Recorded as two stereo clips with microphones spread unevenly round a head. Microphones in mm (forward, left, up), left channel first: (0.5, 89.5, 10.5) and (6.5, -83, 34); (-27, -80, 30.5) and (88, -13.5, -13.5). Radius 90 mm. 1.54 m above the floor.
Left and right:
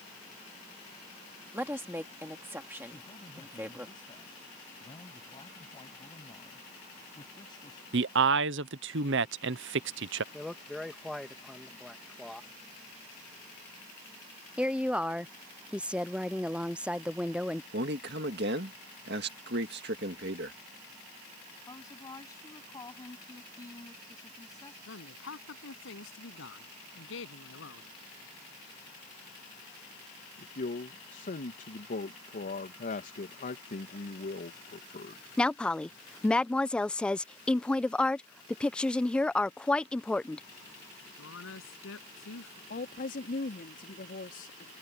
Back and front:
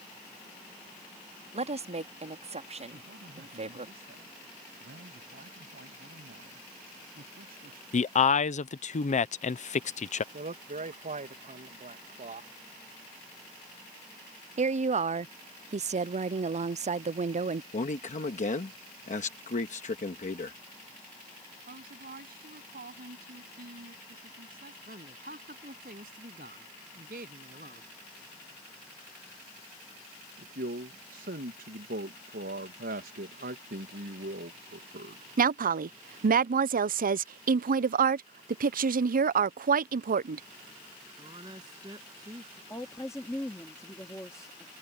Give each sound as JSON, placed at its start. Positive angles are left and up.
{"t": 1.5, "sound": "a woman speaking", "azimuth_deg": -10}
{"t": 2.9, "sound": "a man speaking", "azimuth_deg": 25}
{"t": 7.9, "sound": "a man speaking", "azimuth_deg": -110}
{"t": 10.3, "sound": "a man speaking", "azimuth_deg": 0}
{"t": 14.6, "sound": "a woman speaking", "azimuth_deg": -5}
{"t": 17.7, "sound": "a man speaking", "azimuth_deg": -120}
{"t": 21.7, "sound": "a woman speaking", "azimuth_deg": 20}
{"t": 24.9, "sound": "a man speaking", "azimuth_deg": 75}
{"t": 30.4, "sound": "a man speaking", "azimuth_deg": 45}
{"t": 35.4, "sound": "a woman speaking", "azimuth_deg": 5}
{"t": 41.2, "sound": "a woman speaking", "azimuth_deg": 100}
{"t": 42.7, "sound": "a woman speaking", "azimuth_deg": 135}